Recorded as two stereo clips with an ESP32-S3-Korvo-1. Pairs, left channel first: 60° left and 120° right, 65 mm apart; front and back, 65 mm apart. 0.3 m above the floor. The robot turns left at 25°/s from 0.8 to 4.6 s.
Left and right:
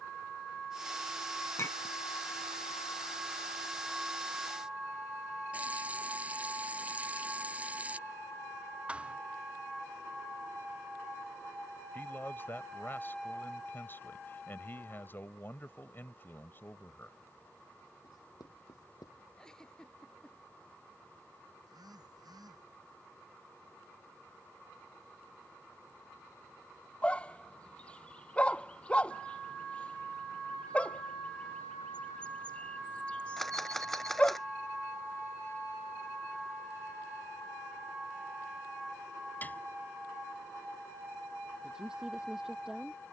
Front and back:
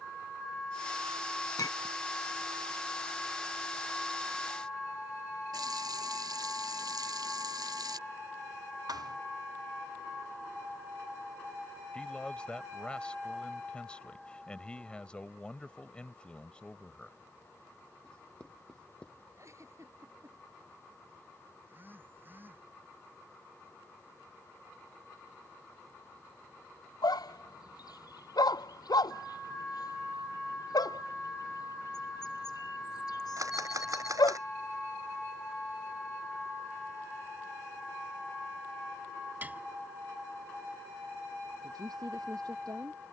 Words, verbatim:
He loves that rascal intensely, and he has a wonderful influence over her. Did you see this mischief done?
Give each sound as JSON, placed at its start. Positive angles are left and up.
{"t": 1.6, "sound": "a clink", "azimuth_deg": 15}
{"t": 5.5, "sound": "a running tap", "azimuth_deg": 170}
{"t": 8.9, "sound": "a thud", "azimuth_deg": 165}
{"t": 11.9, "sound": "a man speaking", "azimuth_deg": 60}
{"t": 18.0, "sound": "writing", "azimuth_deg": 75}
{"t": 19.4, "sound": "a giggle", "azimuth_deg": 140}
{"t": 21.6, "sound": "a phone buzzing", "azimuth_deg": -120}
{"t": 27.0, "sound": "a dog barking", "azimuth_deg": -15}
{"t": 33.4, "sound": "a camera shutter", "azimuth_deg": 145}
{"t": 39.4, "sound": "a piano", "azimuth_deg": 120}
{"t": 41.6, "sound": "a woman speaking", "azimuth_deg": 160}